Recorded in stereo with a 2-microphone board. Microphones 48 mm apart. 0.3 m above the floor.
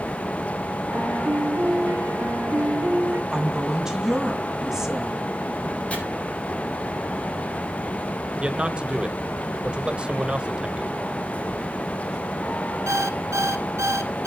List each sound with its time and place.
0.9 s a piano: 50° right (ahead or behind), 1.6 m
3.3 s a woman speaking: 10° right (ahead or behind), 3 m
5.9 s chopping: 25° left (ahead or behind), 4 m
8.4 s a man speaking: 20° right (ahead or behind), 0.8 m
12.9 s an alarm clock: 75° right (ahead or behind), 2.0 m